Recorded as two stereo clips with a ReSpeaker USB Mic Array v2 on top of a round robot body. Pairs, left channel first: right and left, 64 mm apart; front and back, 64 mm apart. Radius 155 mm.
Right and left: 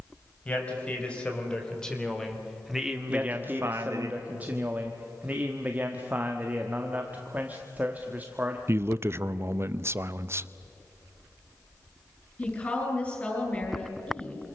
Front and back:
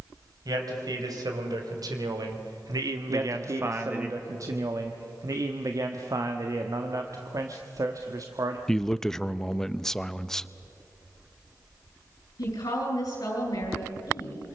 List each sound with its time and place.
0.5 s a man speaking: 160° right, 5 m; by 4.1 s 110° left, 1.6 m
3.1 s a man speaking: 155° left, 1.5 m
8.7 s a man speaking: 80° left, 0.8 m
12.4 s a woman speaking: 25° right, 8.5 m